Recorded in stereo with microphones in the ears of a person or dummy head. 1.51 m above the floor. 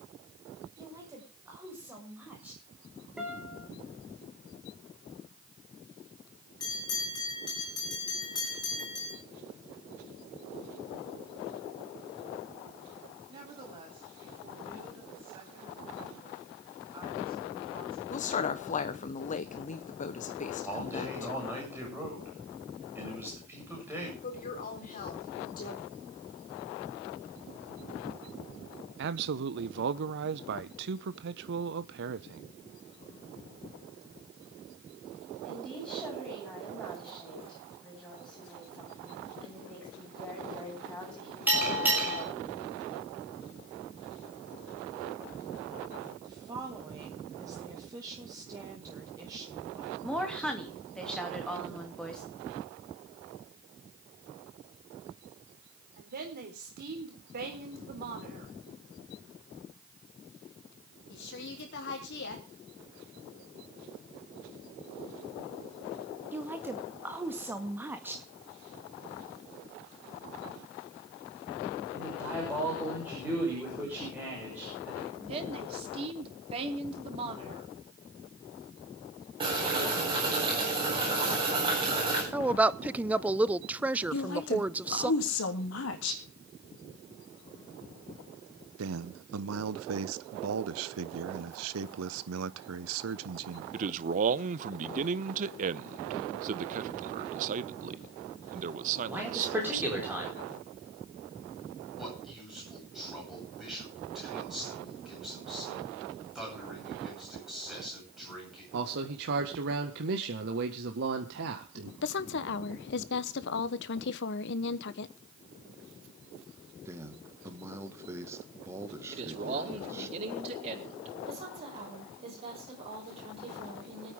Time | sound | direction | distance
0.8 | a woman speaking | 15° right (ahead or behind) | 5.5 m
3.2 | a guitar | centre (ahead or behind) | 5 m
6.6 | a bell | 20° left (ahead or behind) | 5.5 m
13.3 | a woman speaking | 30° right (ahead or behind) | 7.5 m
18.1 | a woman speaking | 40° left (ahead or behind) | 0.9 m
20.6 | a man speaking | 10° right (ahead or behind) | 8 m
24.2 | a woman speaking | 50° left (ahead or behind) | 4 m
29.0 | a man speaking | 60° right (ahead or behind) | 0.8 m
35.5 | a woman speaking | 5° left (ahead or behind) | 10 m
41.5 | a bell | 10° right (ahead or behind) | 6 m
46.2 | a woman speaking | 20° right (ahead or behind) | 2 m
50.0 | a woman speaking | centre (ahead or behind) | 2.5 m
56.0 | a woman speaking | 55° right (ahead or behind) | 4 m
61.1 | a woman speaking | 65° left (ahead or behind) | 3 m
66.3 | a woman speaking | 10° right (ahead or behind) | 1.8 m
71.9 | a man speaking | 10° right (ahead or behind) | 6.5 m
75.1 | a woman speaking | 30° right (ahead or behind) | 3 m
79.4 | boiling | 30° right (ahead or behind) | 7.5 m
82.3 | a woman speaking | 10° right (ahead or behind) | 0.5 m
84.1 | a woman speaking | 80° left | 3 m
88.8 | a man speaking | 85° right | 0.9 m
93.7 | a man speaking | 45° right (ahead or behind) | 0.8 m
99.1 | a man speaking | 10° right (ahead or behind) | 5.5 m
102.0 | a man speaking | centre (ahead or behind) | 10 m
108.7 | a man speaking | 60° right (ahead or behind) | 1.7 m
112.0 | a woman speaking | 65° left (ahead or behind) | 1.0 m
116.8 | a man speaking | 15° right (ahead or behind) | 1.9 m
119.1 | a man speaking | 35° right (ahead or behind) | 5 m
121.3 | a woman speaking | 35° right (ahead or behind) | 6.5 m